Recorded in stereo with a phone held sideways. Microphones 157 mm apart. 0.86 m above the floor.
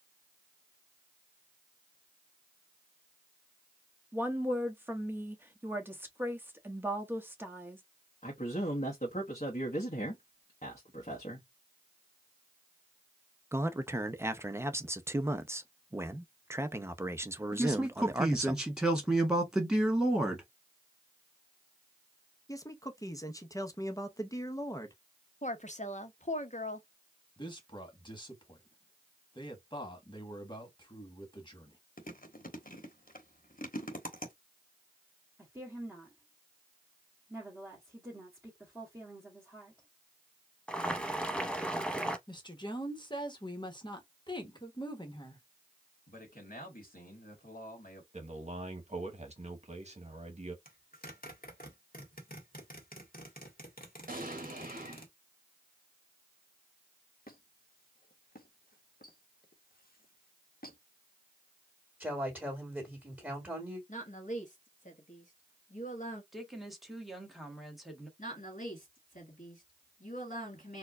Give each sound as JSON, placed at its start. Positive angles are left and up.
{"t": 4.1, "sound": "a woman speaking", "side_deg": -15, "distance_m": 1.1}
{"t": 8.2, "sound": "a man speaking", "side_deg": 50, "distance_m": 1.0}
{"t": 13.5, "sound": "a man speaking", "side_deg": -15, "distance_m": 0.6}
{"t": 17.5, "sound": "a man speaking", "side_deg": -5, "distance_m": 1.4}
{"t": 22.5, "sound": "a man speaking", "side_deg": 20, "distance_m": 0.7}
{"t": 25.4, "sound": "a woman speaking", "side_deg": 50, "distance_m": 0.8}
{"t": 27.4, "sound": "a man speaking", "side_deg": 30, "distance_m": 1.4}
{"t": 32.0, "sound": "chewing", "side_deg": 60, "distance_m": 1.0}
{"t": 35.4, "sound": "a woman speaking", "side_deg": -10, "distance_m": 1.6}
{"t": 40.7, "sound": "boiling", "side_deg": 5, "distance_m": 0.9}
{"t": 42.3, "sound": "a woman speaking", "side_deg": 30, "distance_m": 1.1}
{"t": 46.1, "sound": "a man speaking", "side_deg": 65, "distance_m": 1.6}
{"t": 48.1, "sound": "a man speaking", "side_deg": -45, "distance_m": 1.1}
{"t": 50.6, "sound": "a zipper", "side_deg": 65, "distance_m": 1.3}
{"t": 54.1, "sound": "an explosion", "side_deg": -60, "distance_m": 1.0}
{"t": 57.3, "sound": "a squeak", "side_deg": 65, "distance_m": 0.9}
{"t": 62.0, "sound": "a woman speaking", "side_deg": -10, "distance_m": 2.0}
{"t": 63.9, "sound": "a woman speaking", "side_deg": 55, "distance_m": 0.9}
{"t": 66.3, "sound": "a woman speaking", "side_deg": 0, "distance_m": 1.4}
{"t": 68.2, "sound": "a woman speaking", "side_deg": 55, "distance_m": 2.0}